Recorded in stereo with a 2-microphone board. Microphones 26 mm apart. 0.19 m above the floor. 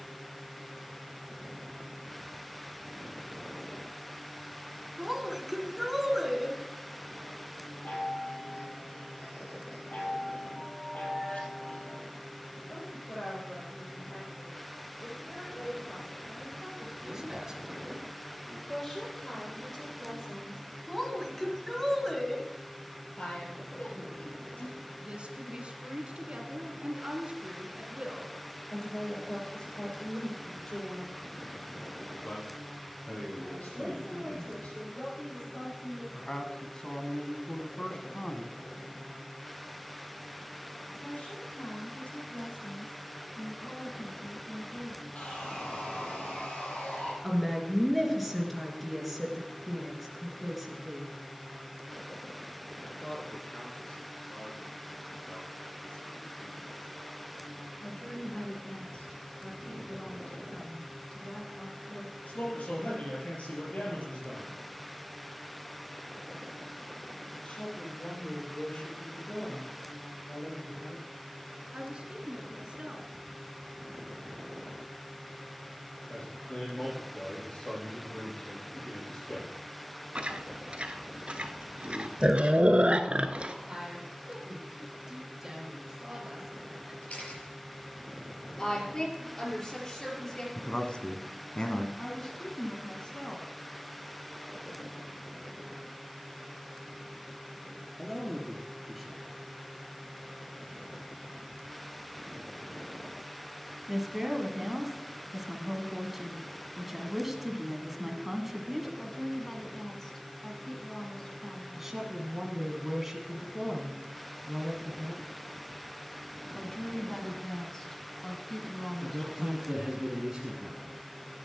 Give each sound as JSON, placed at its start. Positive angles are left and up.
{"t": 5.0, "sound": "a woman speaking", "side_deg": -5, "distance_m": 1.8}
{"t": 7.8, "sound": "a chime", "side_deg": 75, "distance_m": 3.5}
{"t": 12.7, "sound": "a woman speaking", "side_deg": 70, "distance_m": 6.0}
{"t": 17.0, "sound": "a man speaking", "side_deg": -25, "distance_m": 1.6}
{"t": 18.7, "sound": "a woman speaking", "side_deg": 15, "distance_m": 7.5}
{"t": 20.9, "sound": "a woman speaking", "side_deg": 15, "distance_m": 1.6}
{"t": 23.2, "sound": "a woman speaking", "side_deg": 60, "distance_m": 3.5}
{"t": 25.0, "sound": "a woman speaking", "side_deg": -50, "distance_m": 2.5}
{"t": 28.7, "sound": "a woman speaking", "side_deg": 35, "distance_m": 5.5}
{"t": 32.2, "sound": "a man speaking", "side_deg": 80, "distance_m": 6.0}
{"t": 33.7, "sound": "a woman speaking", "side_deg": 25, "distance_m": 6.0}
{"t": 36.1, "sound": "a man speaking", "side_deg": 35, "distance_m": 1.2}
{"t": 41.0, "sound": "a woman speaking", "side_deg": 80, "distance_m": 7.5}
{"t": 45.1, "sound": "sawing", "side_deg": 80, "distance_m": 4.5}
{"t": 47.2, "sound": "a woman speaking", "side_deg": 0, "distance_m": 2.5}
{"t": 52.8, "sound": "a man speaking", "side_deg": 65, "distance_m": 3.0}
{"t": 57.8, "sound": "a woman speaking", "side_deg": 45, "distance_m": 2.5}
{"t": 62.2, "sound": "a man speaking", "side_deg": 75, "distance_m": 5.0}
{"t": 67.4, "sound": "a woman speaking", "side_deg": 55, "distance_m": 4.5}
{"t": 71.7, "sound": "a woman speaking", "side_deg": -45, "distance_m": 1.8}
{"t": 76.1, "sound": "a man speaking", "side_deg": 45, "distance_m": 7.0}
{"t": 80.2, "sound": "chewing", "side_deg": -50, "distance_m": 0.7}
{"t": 83.7, "sound": "a woman speaking", "side_deg": -15, "distance_m": 4.0}
{"t": 87.0, "sound": "a camera shutter", "side_deg": 70, "distance_m": 5.0}
{"t": 88.6, "sound": "a woman speaking", "side_deg": 25, "distance_m": 4.5}
{"t": 90.5, "sound": "a man speaking", "side_deg": 35, "distance_m": 1.3}
{"t": 92.0, "sound": "a woman speaking", "side_deg": 30, "distance_m": 1.3}
{"t": 98.0, "sound": "a man speaking", "side_deg": 0, "distance_m": 2.5}
{"t": 103.9, "sound": "a woman speaking", "side_deg": -15, "distance_m": 1.5}
{"t": 109.0, "sound": "a woman speaking", "side_deg": 20, "distance_m": 1.9}
{"t": 111.8, "sound": "a woman speaking", "side_deg": -10, "distance_m": 2.0}
{"t": 116.5, "sound": "a woman speaking", "side_deg": 20, "distance_m": 1.3}
{"t": 119.0, "sound": "a man speaking", "side_deg": -20, "distance_m": 1.9}